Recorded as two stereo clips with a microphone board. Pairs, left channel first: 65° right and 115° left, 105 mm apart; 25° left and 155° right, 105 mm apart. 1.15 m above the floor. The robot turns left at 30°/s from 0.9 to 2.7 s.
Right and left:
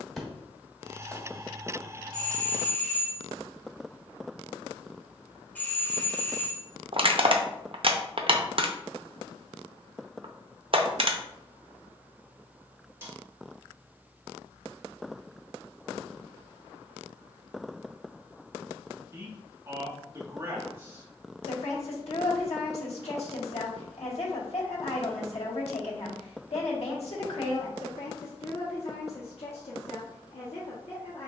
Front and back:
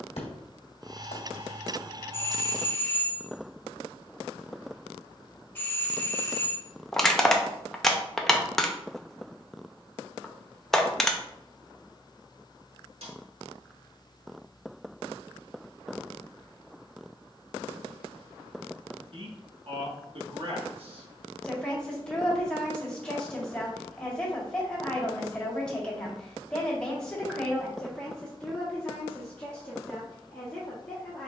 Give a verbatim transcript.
As if a fit of idleness had overtaken him, then advanced to the cradle, and Sir Francis threw up his arms and stretched himself as if a fit of idleness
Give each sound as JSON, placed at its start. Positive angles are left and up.
{"t": 0.2, "sound": "an explosion", "azimuth_deg": 20, "distance_m": 1.4}
{"t": 2.1, "sound": "a doorbell", "azimuth_deg": 0, "distance_m": 0.9}
{"t": 6.9, "sound": "crushing", "azimuth_deg": 110, "distance_m": 0.6}
{"t": 13.0, "sound": "a snare drum", "azimuth_deg": 180, "distance_m": 1.7}
{"t": 19.1, "sound": "a man speaking", "azimuth_deg": 175, "distance_m": 1.5}
{"t": 21.4, "sound": "a woman speaking", "azimuth_deg": -60, "distance_m": 1.6}
{"t": 27.8, "sound": "a woman speaking", "azimuth_deg": -60, "distance_m": 1.2}